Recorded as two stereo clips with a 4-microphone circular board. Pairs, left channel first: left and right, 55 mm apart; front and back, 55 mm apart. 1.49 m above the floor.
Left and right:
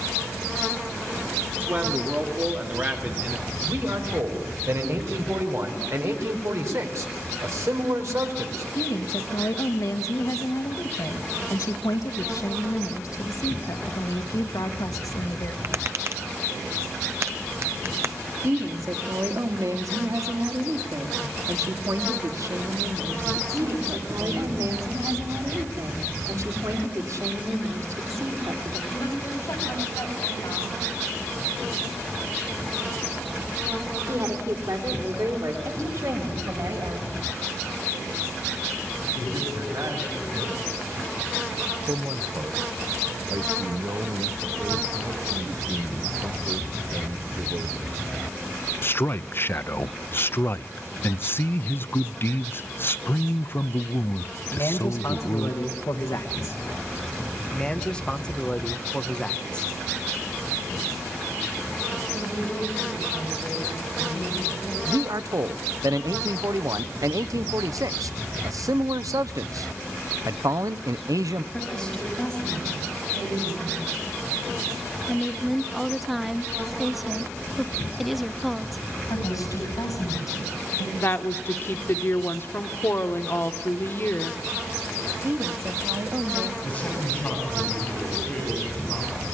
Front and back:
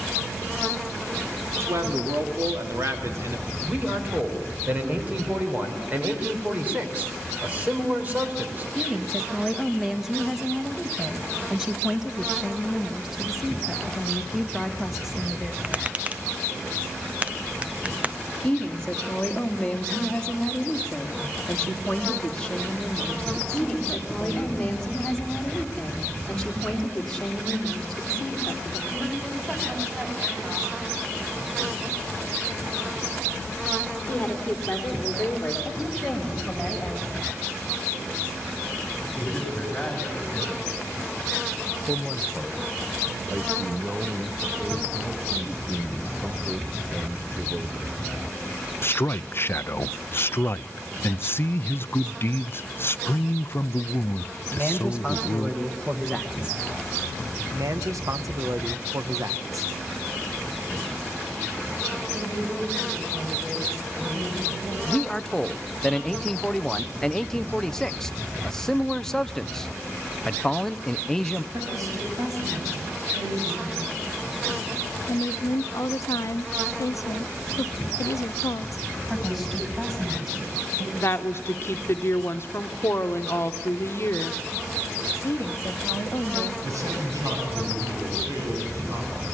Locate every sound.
1.6 s a man speaking: 145° right, 3 m
3.6 s a man speaking: 120° right, 4.5 m
8.8 s a woman speaking: 95° left, 1.7 m
15.6 s tapping: 120° right, 0.6 m
18.4 s a woman speaking: 75° right, 2.5 m
23.5 s a woman speaking: 80° right, 4 m
28.9 s a woman speaking: 115° left, 10 m
34.1 s a woman speaking: 80° right, 4 m
35.6 s a woman speaking: 95° right, 5.5 m
39.1 s a man speaking: 80° right, 9 m
41.9 s a man speaking: 110° right, 1.0 m
48.8 s a man speaking: 45° left, 0.6 m
54.5 s a man speaking: 110° left, 1.7 m
57.5 s a man speaking: 165° left, 1.4 m
62.1 s a woman speaking: 140° left, 8.5 m
64.9 s a man speaking: 80° right, 0.6 m
71.5 s a woman speaking: 170° left, 7.5 m
75.1 s a woman speaking: straight ahead, 0.8 m
79.1 s a woman speaking: 100° left, 8 m
81.0 s a woman speaking: 40° left, 1.1 m
85.2 s a woman speaking: 45° right, 1.2 m
86.6 s a man speaking: 160° left, 10 m